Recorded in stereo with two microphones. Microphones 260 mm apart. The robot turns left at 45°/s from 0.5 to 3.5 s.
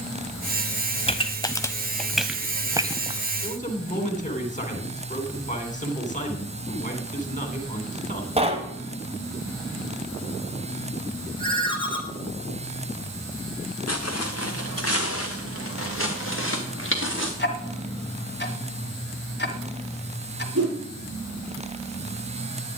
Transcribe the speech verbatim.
There was a momentary silence broken by Simple Simon, who wiped his knife on his tongue.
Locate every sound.
1.1 s a pop: 20° left (ahead or behind), 0.8 m; by 3.2 s 20° right (ahead or behind), 0.8 m
3.4 s a man speaking: 25° left (ahead or behind), 2.5 m; by 8.3 s 30° left (ahead or behind), 2.5 m
8.4 s knocking: 25° right (ahead or behind), 1.4 m
11.4 s a ringtone: 20° left (ahead or behind), 1.9 m
13.9 s footsteps: 70° left (ahead or behind), 1.5 m; by 17.3 s 50° left (ahead or behind), 3 m
17.4 s ticking: 45° left (ahead or behind), 1.9 m
20.6 s a whoosh: 65° right (ahead or behind), 6.5 m